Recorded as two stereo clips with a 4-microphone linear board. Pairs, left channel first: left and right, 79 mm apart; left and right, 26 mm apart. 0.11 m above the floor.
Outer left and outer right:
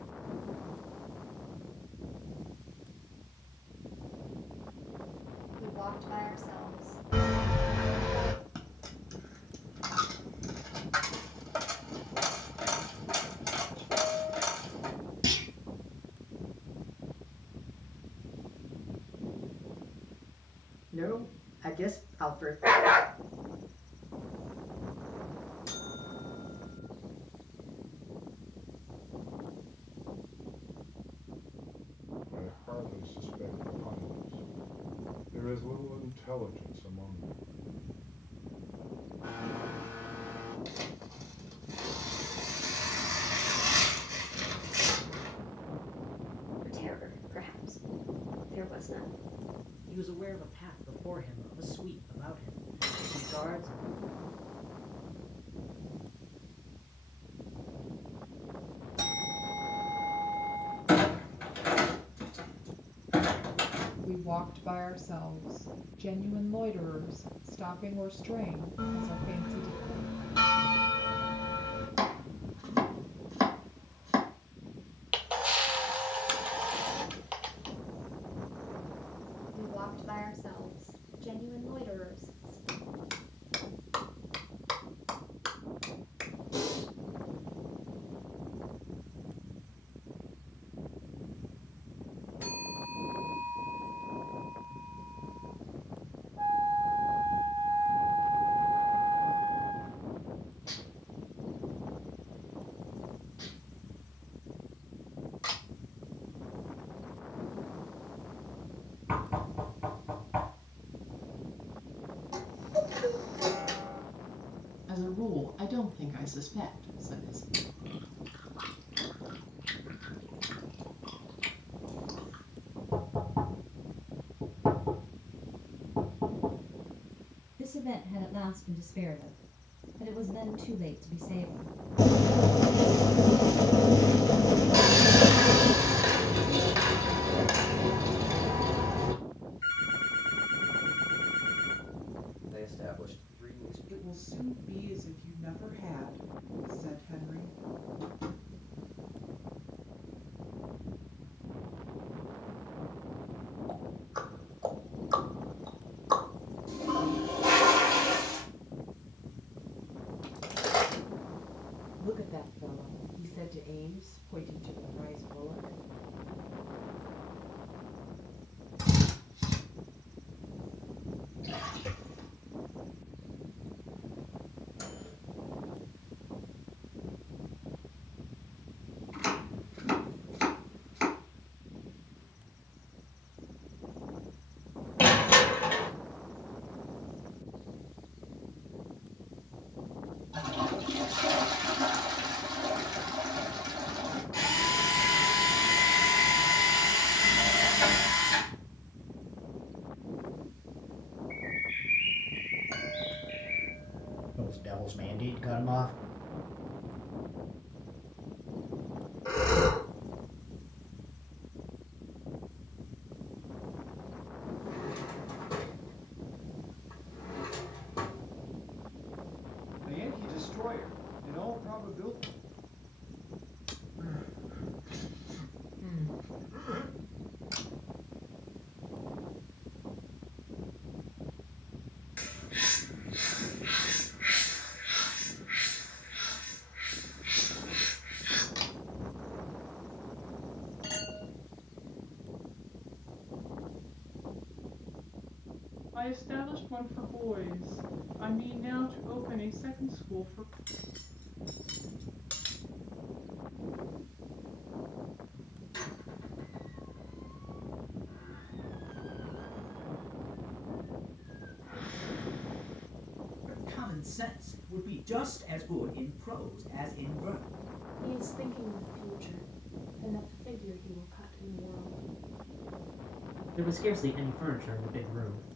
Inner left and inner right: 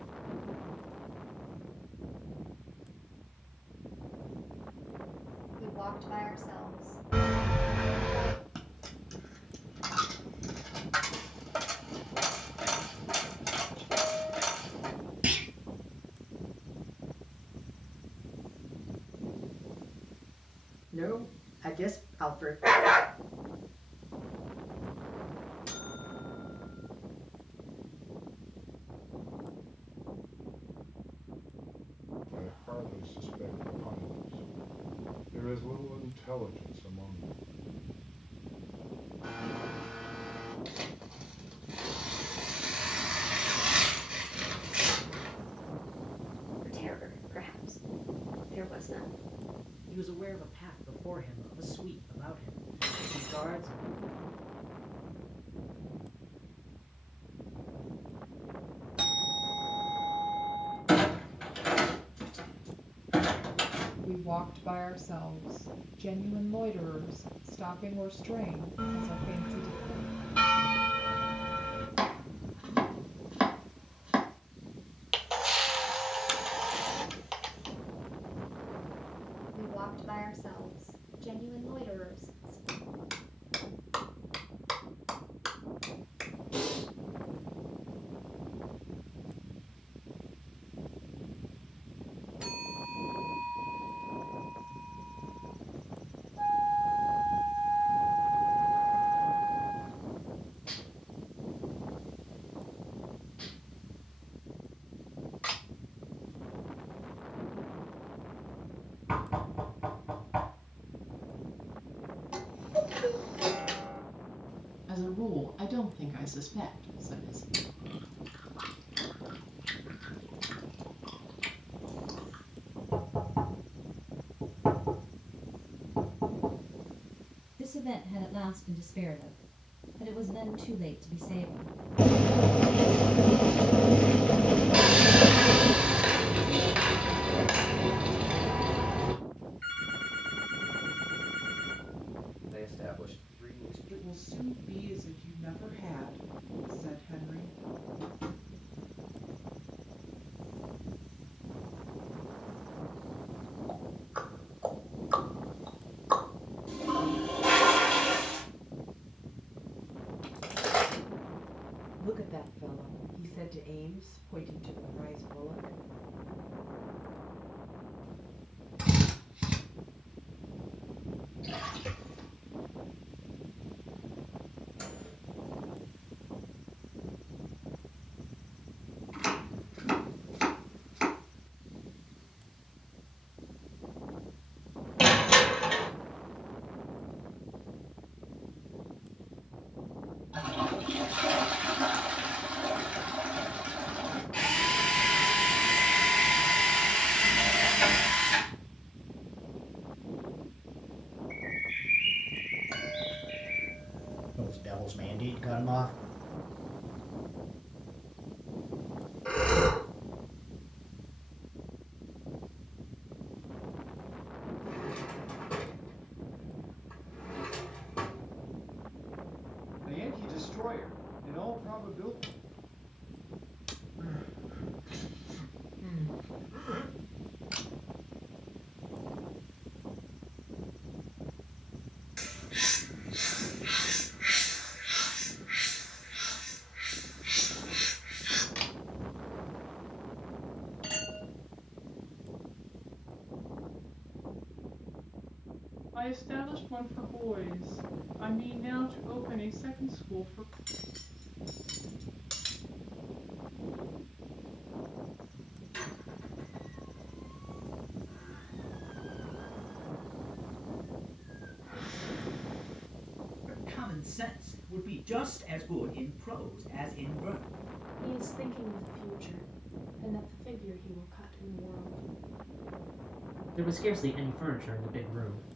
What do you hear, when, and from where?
5.6 s a woman speaking: 50° left (ahead or behind), 2.5 m
7.1 s a bell: 50° left (ahead or behind), 2.5 m
8.6 s a dropped coin: 5° left (ahead or behind), 1.1 m
13.9 s a piano: 50° left (ahead or behind), 1.9 m
15.2 s a clunk: 60° right (ahead or behind), 0.5 m
20.9 s a man speaking: 20° left (ahead or behind), 1.1 m
22.6 s a dog barking: 25° right (ahead or behind), 0.8 m
25.7 s a buzzer: 45° left (ahead or behind), 1.2 m
32.2 s a man speaking: 30° left (ahead or behind), 2 m
39.2 s a blender: 25° left (ahead or behind), 1.1 m
40.6 s tearing paper: 40° right (ahead or behind), 1.4 m
46.6 s a woman speaking: 50° left (ahead or behind), 2 m
49.9 s a man speaking: 15° left (ahead or behind), 1.2 m
52.8 s cutlery clinking: 55° left (ahead or behind), 1.5 m
59.0 s a bell: 50° right (ahead or behind), 0.7 m
60.9 s a clunk: 20° left (ahead or behind), 1.8 m
64.0 s a woman speaking: 15° left (ahead or behind), 1.4 m
68.8 s a bell: 65° left (ahead or behind), 1.1 m
72.0 s chopping: 45° right (ahead or behind), 1.0 m
75.1 s a camera shutter: 15° right (ahead or behind), 0.7 m
79.5 s a woman speaking: 10° left (ahead or behind), 1.1 m
82.7 s a clap: 5° right (ahead or behind), 1.0 m
86.5 s breathing: 55° left (ahead or behind), 1.2 m
92.4 s a bell: 25° right (ahead or behind), 1.0 m
96.4 s a flute: 30° right (ahead or behind), 1.2 m
100.7 s dishes clattering: 55° left (ahead or behind), 1.6 m
105.4 s a camera shutter: 80° left, 1.7 m
109.1 s knocking: 15° right (ahead or behind), 2.0 m
112.3 s a chime: 50° right (ahead or behind), 0.6 m
114.9 s a woman speaking: 5° right (ahead or behind), 1.5 m
117.5 s chewing: 15° left (ahead or behind), 1.1 m
122.9 s knocking: 55° right (ahead or behind), 1.3 m
127.6 s a woman speaking: 15° right (ahead or behind), 2.0 m
132.0 s boiling: 55° left (ahead or behind), 0.7 m
134.7 s sawing: 50° right (ahead or behind), 0.7 m
139.6 s a phone ringing: 55° left (ahead or behind), 1.9 m
142.5 s a man speaking: 50° left (ahead or behind), 2.5 m
143.9 s a woman speaking: 35° right (ahead or behind), 1.8 m
148.0 s tapping: 60° left (ahead or behind), 2.5 m
153.7 s ticking: 70° right (ahead or behind), 0.9 m
156.7 s a toilet flushing: 50° left (ahead or behind), 2 m
160.2 s a crack: 70° left (ahead or behind), 2 m
162.0 s a woman speaking: 35° left (ahead or behind), 1.6 m
168.8 s a drill: 45° right (ahead or behind), 1.5 m
171.4 s a splash: 30° left (ahead or behind), 2 m
174.8 s a microwave: 45° left (ahead or behind), 1.3 m
179.1 s chopping: 5° right (ahead or behind), 2 m
185.0 s crushing: 30° left (ahead or behind), 0.6 m
190.3 s a toilet flushing: 70° right (ahead or behind), 0.8 m
194.3 s a drill: 50° left (ahead or behind), 0.8 m
201.3 s a bird: 15° left (ahead or behind), 1.0 m
202.7 s a chime: 35° right (ahead or behind), 0.8 m
204.4 s a man speaking: 20° left (ahead or behind), 1.3 m
209.2 s breathing: 60° left (ahead or behind), 1.8 m
214.6 s a drawer: 60° left (ahead or behind), 1.8 m
219.9 s a woman speaking: 10° right (ahead or behind), 1.4 m
222.2 s a camera shutter: 20° left (ahead or behind), 0.7 m
224.0 s crying: centre (ahead or behind), 0.9 m
227.5 s a camera shutter: 50° right (ahead or behind), 0.8 m
232.2 s a bird: 20° left (ahead or behind), 0.5 m
238.6 s a camera shutter: 55° left (ahead or behind), 0.6 m
240.8 s a clink: 60° left (ahead or behind), 2 m
245.9 s a woman speaking: 15° right (ahead or behind), 1.3 m
250.5 s cutlery clinking: 20° left (ahead or behind), 0.7 m
255.7 s a squeak: 60° left (ahead or behind), 2 m
261.6 s a whoosh: 20° left (ahead or behind), 0.5 m
263.5 s a man speaking: 40° right (ahead or behind), 1.5 m
268.0 s a woman speaking: 25° left (ahead or behind), 1.9 m
273.6 s a man speaking: 25° right (ahead or behind), 2.0 m